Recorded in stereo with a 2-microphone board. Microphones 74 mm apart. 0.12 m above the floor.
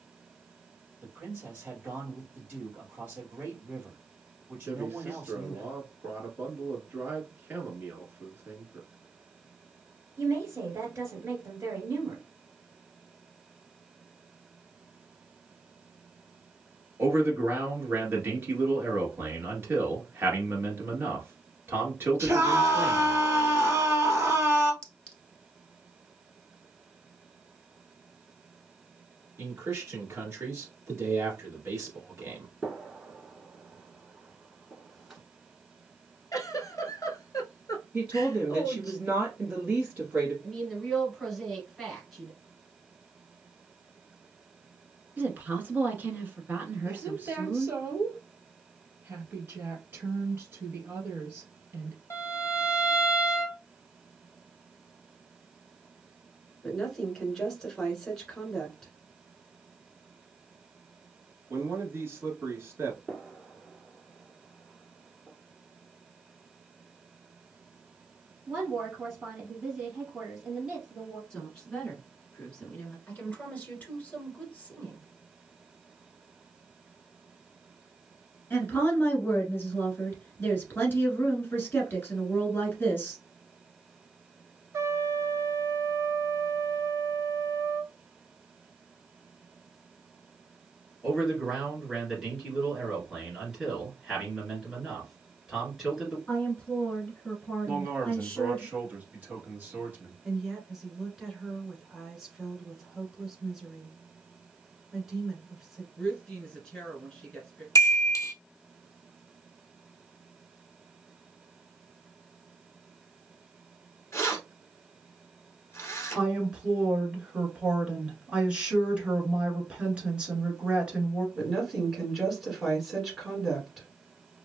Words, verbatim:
The princess had gone with the Duke across a great river, which Jimmy's no one else knew. sister-in-law brought a bundle of dried chamomile for the same purpose. You may say that doesn't make them very numerous. Over the ground ran the dainty little aeroplane until, having momentum enough, Tom tilted the plane. In Christian countries, the day after the baseball game. He told him that oh, she was not in the least afraid of him. I mean, the real prosaic fact, you know. Is it possible I can't have forgotten her Isn't so soon? Isn't that so? Happy Jack turned to the others and... But nothing can justify such conduct. When one of these slippery steps... One war correspondent who visited headquarters in the midst of the war. So much the better. Proves that we know. I can promise you too some good singing. And upon my word, Missus Lawford, there's plenty of room for skeptics in a world like this. Over the ground ran the dainty little aeroplane until, having momentum enough, Tom tilted the... I implored her pardon. Long arms and broad shoulders betoken the swordsman. And yet, as he looked at her with eyes filled with hopeless misery, a demon of sick... Ruth Dean is a terror when she gets bit. I implored her pardon. I assured her of my repentance and regret in work. But nothing can justify such conduct.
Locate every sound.
1.0 s a man speaking: 30° right (ahead or behind), 1.8 m
4.7 s a man speaking: 30° right (ahead or behind), 1.4 m
10.2 s a woman speaking: 40° right (ahead or behind), 2 m
17.0 s a man speaking: 30° right (ahead or behind), 1.6 m
22.2 s a scream: 35° right (ahead or behind), 2 m
24.8 s a clink: 15° left (ahead or behind), 0.8 m
29.4 s a man speaking: 40° right (ahead or behind), 1.9 m
32.6 s a gunshot: centre (ahead or behind), 1.8 m
36.3 s a giggle: 55° left (ahead or behind), 0.6 m
37.9 s a woman speaking: 25° right (ahead or behind), 1.8 m
40.4 s a woman speaking: centre (ahead or behind), 1.7 m
45.2 s a woman speaking: 25° right (ahead or behind), 1.2 m
46.9 s a woman speaking: 30° right (ahead or behind), 2 m
52.1 s a violin: 40° left (ahead or behind), 0.8 m
56.6 s a woman speaking: 5° left (ahead or behind), 1.4 m
61.5 s a man speaking: 35° right (ahead or behind), 1.3 m
63.1 s a gunshot: centre (ahead or behind), 1.0 m
68.5 s a woman speaking: 20° right (ahead or behind), 1.3 m
71.3 s a woman speaking: 10° left (ahead or behind), 1.2 m
73.1 s a woman speaking: 20° left (ahead or behind), 1.3 m
78.5 s a woman speaking: 30° left (ahead or behind), 1.3 m
84.7 s a trumpet: 45° right (ahead or behind), 0.8 m
91.0 s a man speaking: 5° right (ahead or behind), 1.9 m
96.3 s a woman speaking: 15° left (ahead or behind), 1.5 m
97.7 s a man speaking: 25° right (ahead or behind), 1.6 m
100.2 s a woman speaking: 5° right (ahead or behind), 1.4 m
106.0 s a woman speaking: 10° left (ahead or behind), 1.8 m
107.8 s a chime: 45° left (ahead or behind), 0.8 m
114.1 s keys jangling: 35° left (ahead or behind), 1.4 m
116.2 s a woman speaking: 15° right (ahead or behind), 1.2 m
121.3 s a woman speaking: 5° right (ahead or behind), 1.7 m